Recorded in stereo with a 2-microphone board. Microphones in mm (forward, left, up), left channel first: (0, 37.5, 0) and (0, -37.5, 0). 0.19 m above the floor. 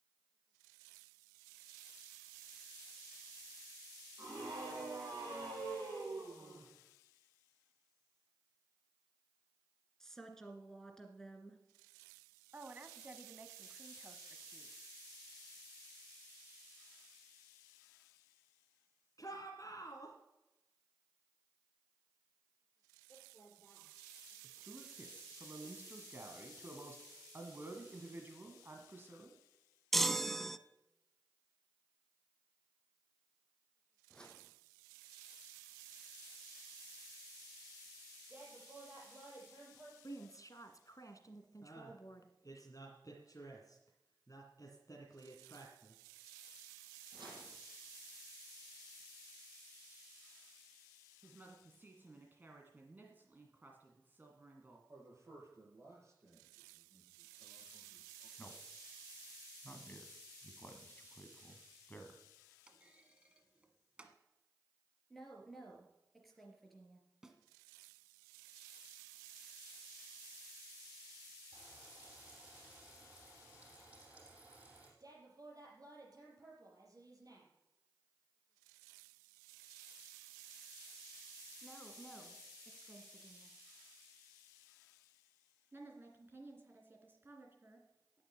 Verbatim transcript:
Such a lot of them. Oh, and ask Debbie to make some cream toast for tea. Come on! What was that? A toolkit from a minstrel's gallery to a most unworthy individual, Aunt Priscilla. Dead before that blood had turned purple. Brian's shots crashed into the control ah, board. It's not picturesque, not aesthetically attractive. His mother precedes him in a carriage magnificently encrusted with silver and gold. Or the first and last stanzas of Mister No, not here, replied Mister Claypool. There. No, no, exclaimed Virginia. Dead before that blood had turned purple as it is now. No, no, exclaimed Virginia. None of my companions had as yet discovered her,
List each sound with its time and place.
4.2 s a scream: 55° right (ahead or behind), 6.5 m; by 6.7 s 70° right (ahead or behind), 5 m
10.0 s a woman speaking: 5° left (ahead or behind), 2 m
12.5 s a woman speaking: 25° right (ahead or behind), 1.0 m
19.2 s a shout: 50° left (ahead or behind), 1.8 m
23.1 s a woman speaking: 35° left (ahead or behind), 4.5 m
24.4 s a man speaking: 30° right (ahead or behind), 1.6 m
29.9 s a chime: 5° left (ahead or behind), 0.6 m
34.1 s a whoosh: 10° left (ahead or behind), 1.8 m
38.3 s a woman speaking: 20° right (ahead or behind), 6.5 m
40.0 s a woman speaking: 50° left (ahead or behind), 1.6 m
41.6 s a man speaking: 50° left (ahead or behind), 2.5 m
47.1 s a whoosh: 75° right (ahead or behind), 8 m
51.2 s a woman speaking: 25° right (ahead or behind), 1.9 m
54.9 s a man speaking: 40° right (ahead or behind), 5.5 m
58.4 s a man speaking: 25° left (ahead or behind), 1.6 m
62.7 s a clunk: 15° right (ahead or behind), 1.4 m
65.1 s a woman speaking: centre (ahead or behind), 3.5 m
67.2 s a snare drum: 5° right (ahead or behind), 1.8 m
71.5 s frying: 20° right (ahead or behind), 7 m
75.0 s a woman speaking: 55° right (ahead or behind), 5.5 m
81.6 s a woman speaking: 5° left (ahead or behind), 1.9 m
85.7 s a woman speaking: 30° right (ahead or behind), 3 m